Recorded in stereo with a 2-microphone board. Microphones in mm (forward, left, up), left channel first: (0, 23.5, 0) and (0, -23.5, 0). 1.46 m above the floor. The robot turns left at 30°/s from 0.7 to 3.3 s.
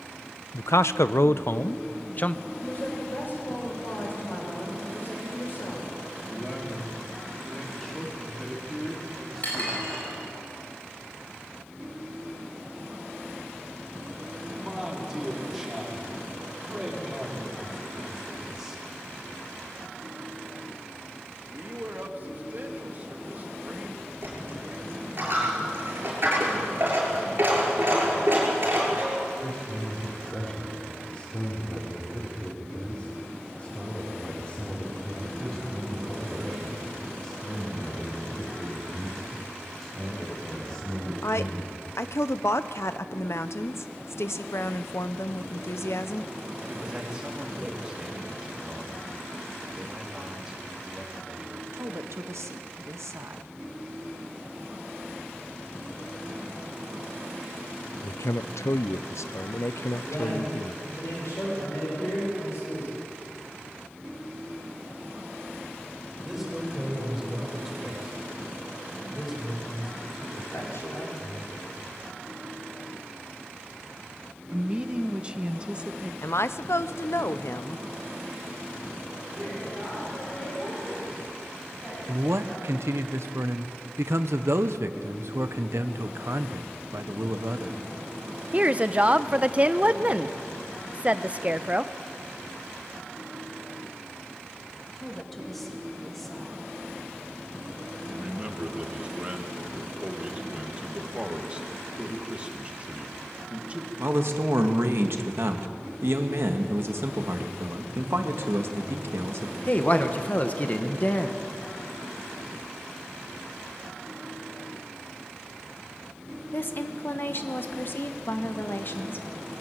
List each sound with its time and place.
0.5 s a man speaking: 85° left, 0.6 m; by 2.4 s 35° left, 0.6 m
2.5 s a woman speaking: 25° left (ahead or behind), 5.5 m; by 5.9 s 45° left (ahead or behind), 5.5 m
6.3 s a man speaking: 5° left (ahead or behind), 3 m
9.4 s dishes clattering: 40° left (ahead or behind), 7 m
14.6 s a man speaking: 10° right (ahead or behind), 4 m
21.5 s a man speaking: 40° right (ahead or behind), 2 m
24.2 s a dropped coin: 50° right (ahead or behind), 7 m
29.4 s a man speaking: 20° left (ahead or behind), 4.5 m
35.4 s a man speaking: 15° left (ahead or behind), 9 m
41.2 s a woman speaking: 70° left (ahead or behind), 0.8 m
46.6 s a man speaking: 20° right (ahead or behind), 3 m
51.7 s a woman speaking: 80° right, 1.5 m
58.0 s a man speaking: 80° left, 0.6 m
60.0 s a man speaking: 70° left (ahead or behind), 7 m
66.2 s a man speaking: centre (ahead or behind), 6.5 m
70.3 s a man speaking: 70° left (ahead or behind), 5 m
74.5 s a woman speaking: 25° right (ahead or behind), 1.1 m
76.2 s a woman speaking: 65° left (ahead or behind), 0.5 m
79.3 s a woman speaking: 20° left (ahead or behind), 7.5 m
82.1 s a man speaking: 70° right (ahead or behind), 1.1 m
88.5 s a woman speaking: 30° right (ahead or behind), 0.7 m
95.0 s a woman speaking: centre (ahead or behind), 2.5 m
98.1 s a man speaking: 30° right (ahead or behind), 1.8 m
104.0 s a man speaking: 60° right (ahead or behind), 1.7 m
109.7 s a woman speaking: 35° left (ahead or behind), 1.1 m
116.5 s a woman speaking: 50° left (ahead or behind), 1.2 m